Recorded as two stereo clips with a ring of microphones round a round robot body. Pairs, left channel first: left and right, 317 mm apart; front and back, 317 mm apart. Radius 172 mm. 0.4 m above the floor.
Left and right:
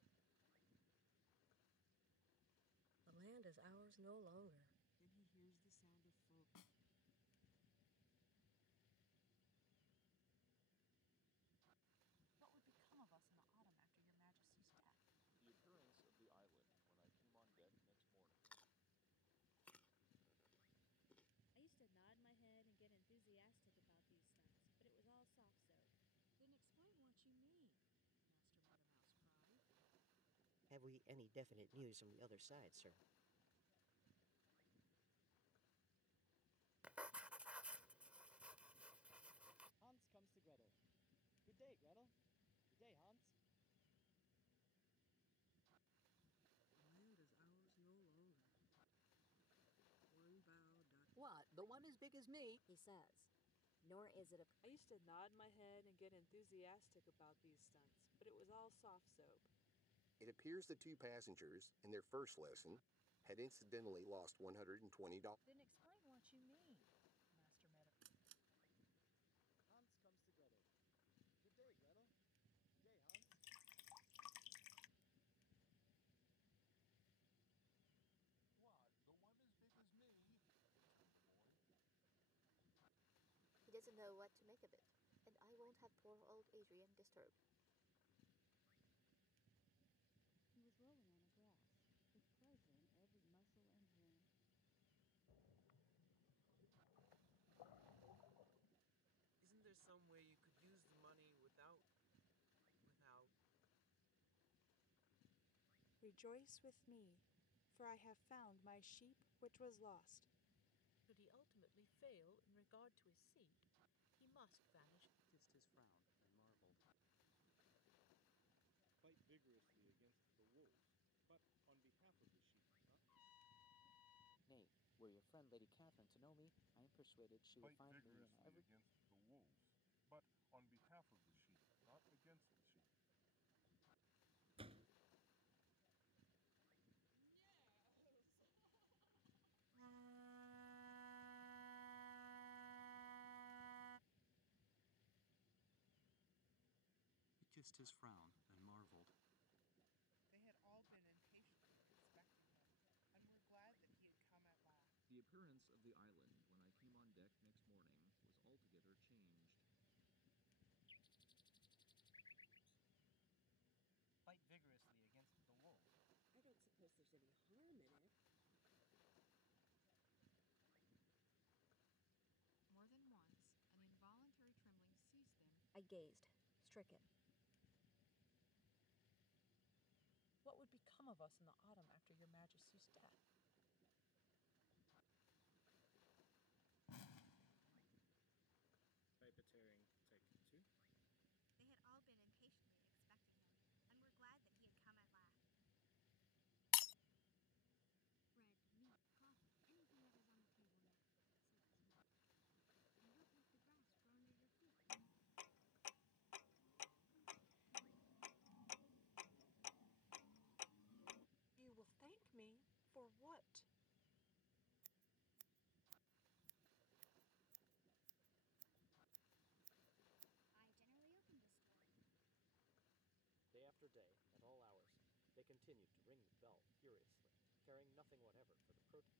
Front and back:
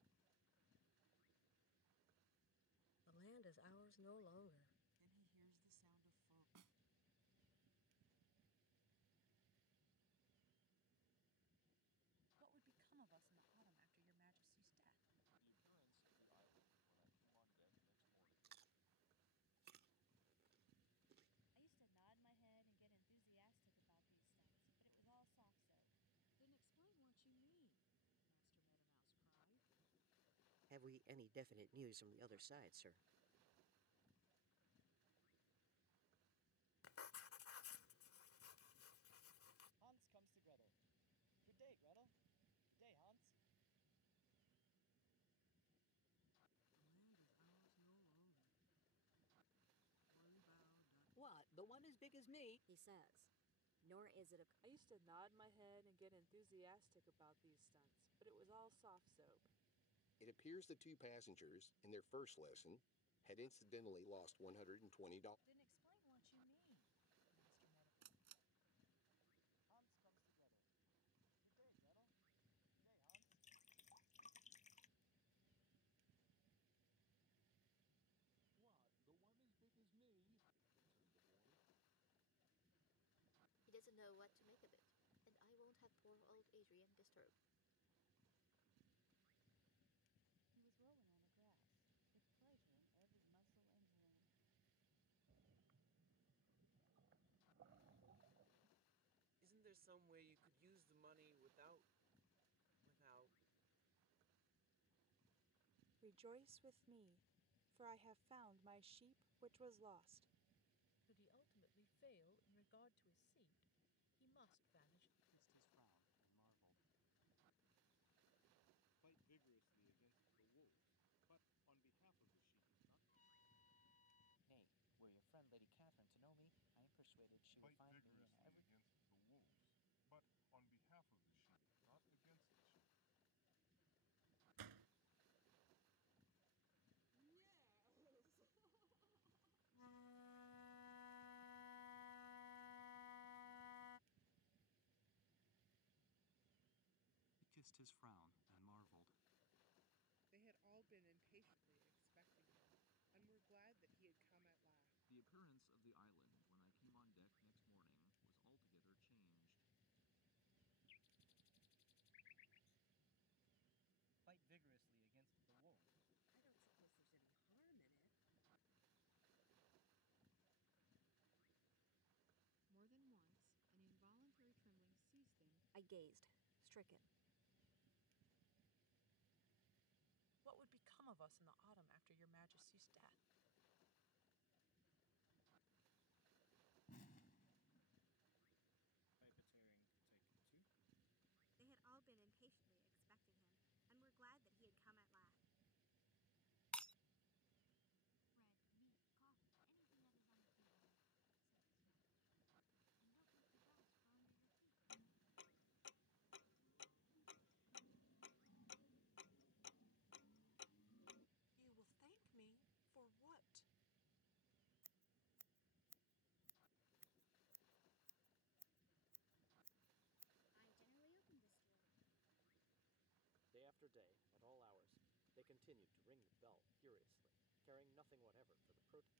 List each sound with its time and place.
3.1 s a woman speaking: 45° right
5.0 s a woman speaking: 160° left
6.5 s a snare drum: 130° left
12.4 s a woman speaking: 120° right
15.4 s a man speaking: 5° right
18.4 s chewing: 170° left
21.6 s a woman speaking: 40° left
26.4 s a woman speaking: 45° right
30.7 s a man speaking: 145° right
36.8 s writing: 5° right
39.8 s a man speaking: straight behind
46.8 s a woman speaking: 35° left
51.2 s a man speaking: 30° right
52.7 s a woman speaking: 155° left
54.6 s a woman speaking: 125° left
60.2 s a man speaking: 25° right
65.5 s a woman speaking: 5° right
68.0 s a camera shutter: 145° right
69.7 s a man speaking: 35° left
73.1 s dripping: 70° left
78.6 s a man speaking: 105° left
83.7 s a woman speaking: 15° right
90.5 s a woman speaking: 170° left
95.3 s a splash: 120° left
99.4 s a woman speaking: 125° right
106.0 s a woman speaking: 125° left
111.1 s a woman speaking: 55° left
115.2 s a man speaking: 40° left
119.0 s a man speaking: 40° right
123.1 s a trumpet: 70° left
124.5 s a man speaking: 10° left
127.6 s a man speaking: 10° right
134.6 s a door slam: 165° right
137.1 s laughter: 100° right
139.7 s a flute: 40° right
147.4 s a man speaking: 40° left
150.3 s a woman speaking: 120° right
155.1 s a man speaking: 35° right
160.9 s a bird: 15° left
164.3 s a man speaking: 120° left
166.3 s a woman speaking: 20° right
172.7 s a woman speaking: 110° left
175.7 s a woman speaking: straight behind
180.4 s a woman speaking: 160° left
186.9 s an explosion: 70° left
189.2 s tearing paper: 40° left
191.6 s a woman speaking: 95° right
196.7 s breaking glass: 85° left
198.3 s a woman speaking: 30° left
204.9 s ticking: 60° left
211.6 s a woman speaking: 5° left
214.8 s scissors: 100° right
220.5 s a woman speaking: 50° right
223.5 s a man speaking: 135° right